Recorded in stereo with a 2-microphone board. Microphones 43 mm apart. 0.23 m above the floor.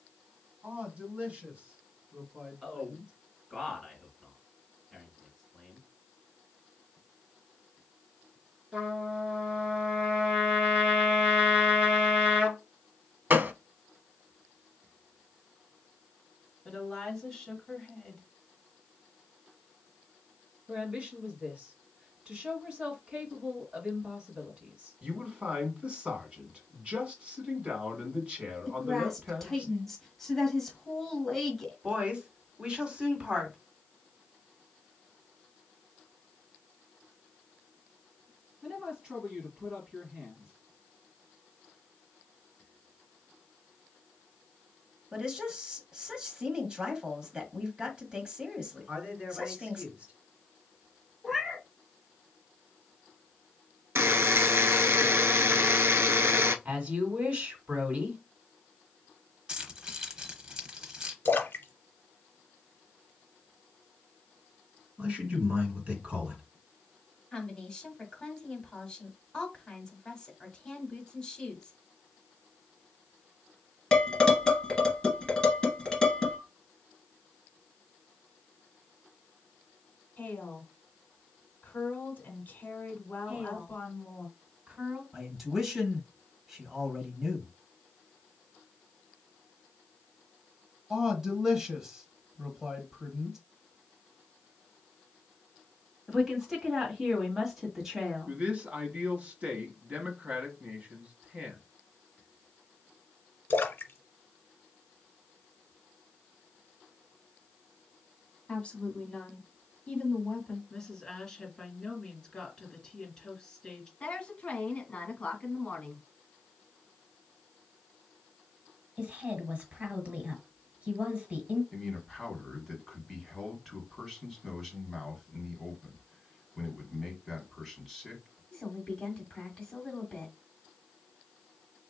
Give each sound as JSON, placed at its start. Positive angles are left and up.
{"t": 0.6, "sound": "a man speaking", "side_deg": -40, "distance_m": 2.0}
{"t": 2.6, "sound": "a man speaking", "side_deg": 0, "distance_m": 2.0}
{"t": 8.7, "sound": "a trumpet", "side_deg": -25, "distance_m": 2.0}
{"t": 13.3, "sound": "a gunshot", "side_deg": -50, "distance_m": 0.5}
{"t": 16.6, "sound": "a woman speaking", "side_deg": 5, "distance_m": 1.7}
{"t": 20.7, "sound": "a woman speaking", "side_deg": -25, "distance_m": 2.0}
{"t": 25.0, "sound": "a man speaking", "side_deg": -30, "distance_m": 2.0}
{"t": 28.7, "sound": "a woman speaking", "side_deg": 5, "distance_m": 1.3}
{"t": 31.8, "sound": "a woman speaking", "side_deg": -30, "distance_m": 1.6}
{"t": 38.6, "sound": "a man speaking", "side_deg": -20, "distance_m": 1.6}
{"t": 45.1, "sound": "a woman speaking", "side_deg": -20, "distance_m": 1.1}
{"t": 48.9, "sound": "a man speaking", "side_deg": -30, "distance_m": 2.5}
{"t": 51.2, "sound": "a cat meowing", "side_deg": -10, "distance_m": 0.8}
{"t": 54.0, "sound": "a buzzer", "side_deg": -80, "distance_m": 0.5}
{"t": 56.6, "sound": "a woman speaking", "side_deg": -40, "distance_m": 1.5}
{"t": 59.5, "sound": "keys jangling", "side_deg": -20, "distance_m": 0.8}
{"t": 61.2, "sound": "a splash", "side_deg": 60, "distance_m": 1.1}
{"t": 65.0, "sound": "a man speaking", "side_deg": -35, "distance_m": 2.5}
{"t": 67.3, "sound": "a woman speaking", "side_deg": 15, "distance_m": 1.7}
{"t": 73.9, "sound": "dishes clattering", "side_deg": 15, "distance_m": 1.8}
{"t": 80.2, "sound": "a woman speaking", "side_deg": 40, "distance_m": 1.1}
{"t": 83.3, "sound": "a woman speaking", "side_deg": -40, "distance_m": 1.9}
{"t": 85.1, "sound": "a man speaking", "side_deg": -10, "distance_m": 1.3}
{"t": 90.9, "sound": "a man speaking", "side_deg": -15, "distance_m": 1.2}
{"t": 96.1, "sound": "a woman speaking", "side_deg": -10, "distance_m": 1.7}
{"t": 98.3, "sound": "a man speaking", "side_deg": -35, "distance_m": 1.3}
{"t": 103.5, "sound": "a splash", "side_deg": 60, "distance_m": 1.0}
{"t": 108.5, "sound": "a woman speaking", "side_deg": 30, "distance_m": 1.4}
{"t": 110.7, "sound": "a woman speaking", "side_deg": 10, "distance_m": 2.0}
{"t": 114.0, "sound": "a woman speaking", "side_deg": 25, "distance_m": 1.6}
{"t": 119.0, "sound": "a woman speaking", "side_deg": -35, "distance_m": 1.7}
{"t": 121.7, "sound": "a man speaking", "side_deg": -5, "distance_m": 1.8}
{"t": 128.5, "sound": "a woman speaking", "side_deg": 15, "distance_m": 1.5}